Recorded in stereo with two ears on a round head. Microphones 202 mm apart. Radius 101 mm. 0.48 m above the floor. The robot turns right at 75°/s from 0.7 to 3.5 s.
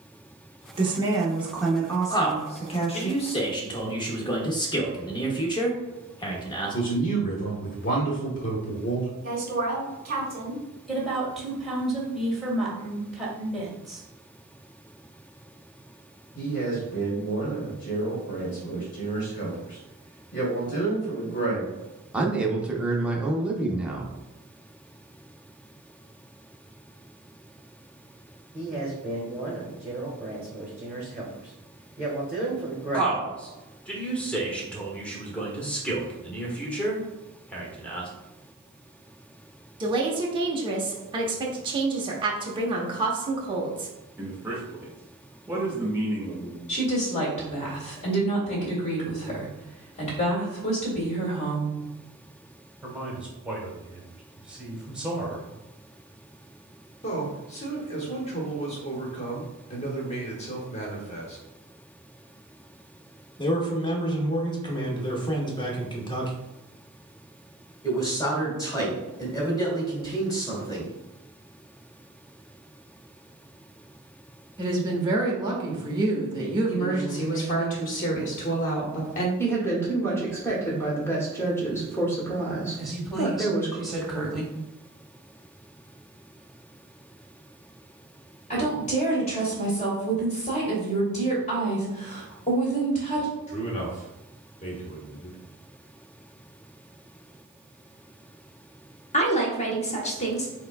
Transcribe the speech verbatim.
This man was Clement Austin, oh, the cashier. Did you say she told you she was going to Skilk in the near future? Harrington asked. There's a new river with wonderful purple water. Yes, Dora. Captain. Get about two pounds of beef or mutton cut in bits. He has been one of General Grant's most generous governors. Yet while doing from the grave, I'm able to earn my own living now. He has been one of General Grant's most generous governors. Yet while doing from the grave... Pause. Did you say she told you she was going to Skilk in the near future? Harrington asked. Delays are dangerous. Unexpected changes are apt to bring on coughs and colds. In the first place, what is the meaning of... She disliked Bath and did not think it agreed with her, and Bath was to be her home. Her mind is quite unhinged, see, from sorrow. Oh, soon as one trouble was overcome, another made itself manifest. They were from members of Morgan's command to their friends back in Kentucky. It was soldered tight and evidently contained something. It has been very lucky for you that you... The emergency was far too serious to allow, and he had been too much expected by the best judges for surprise. As he pleased, there was, she said curtly. I don't dare to trust myself within sight of your dear eyes, or within touch... True enough. Beethoven. I like writing such things.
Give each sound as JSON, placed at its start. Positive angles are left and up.
{"t": 0.8, "sound": "a woman speaking", "side_deg": -25, "distance_m": 0.9}
{"t": 2.1, "sound": "a man speaking", "side_deg": 15, "distance_m": 0.9}
{"t": 6.7, "sound": "a man speaking", "side_deg": 40, "distance_m": 1.1}
{"t": 9.2, "sound": "a woman speaking", "side_deg": -40, "distance_m": 2.0}
{"t": 10.9, "sound": "a woman speaking", "side_deg": 0, "distance_m": 1.6}
{"t": 16.4, "sound": "a man speaking", "side_deg": 40, "distance_m": 1.9}
{"t": 22.1, "sound": "a man speaking", "side_deg": -5, "distance_m": 0.7}
{"t": 28.5, "sound": "a man speaking", "side_deg": -10, "distance_m": 1.2}
{"t": 32.9, "sound": "a man speaking", "side_deg": 5, "distance_m": 1.3}
{"t": 39.8, "sound": "a woman speaking", "side_deg": -20, "distance_m": 0.9}
{"t": 44.2, "sound": "a man speaking", "side_deg": -10, "distance_m": 1.0}
{"t": 46.7, "sound": "a woman speaking", "side_deg": 30, "distance_m": 2.0}
{"t": 52.8, "sound": "a man speaking", "side_deg": -5, "distance_m": 1.4}
{"t": 57.0, "sound": "a man speaking", "side_deg": 30, "distance_m": 1.2}
{"t": 63.4, "sound": "a man speaking", "side_deg": 20, "distance_m": 0.9}
{"t": 67.8, "sound": "a man speaking", "side_deg": 15, "distance_m": 2.0}
{"t": 74.6, "sound": "a woman speaking", "side_deg": -20, "distance_m": 1.1}
{"t": 76.7, "sound": "a woman speaking", "side_deg": 35, "distance_m": 1.0}
{"t": 79.4, "sound": "a woman speaking", "side_deg": 10, "distance_m": 1.5}
{"t": 82.8, "sound": "a woman speaking", "side_deg": 0, "distance_m": 2.0}
{"t": 88.5, "sound": "a woman speaking", "side_deg": 30, "distance_m": 2.0}
{"t": 93.5, "sound": "a man speaking", "side_deg": 30, "distance_m": 0.8}
{"t": 99.1, "sound": "a woman speaking", "side_deg": 30, "distance_m": 0.9}